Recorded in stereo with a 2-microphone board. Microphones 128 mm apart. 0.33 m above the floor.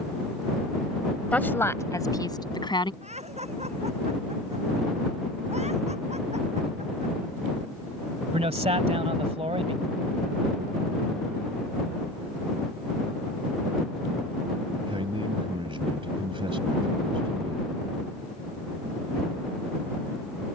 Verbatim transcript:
Such light has pierced the crowding. We're now sat down on the floor. Kindly encourage you to confess.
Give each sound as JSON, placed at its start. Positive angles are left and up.
{"t": 1.3, "sound": "a woman speaking", "side_deg": 10}
{"t": 3.0, "sound": "laughter", "side_deg": -60}
{"t": 8.3, "sound": "a man speaking", "side_deg": -55}
{"t": 14.7, "sound": "a man speaking", "side_deg": -45}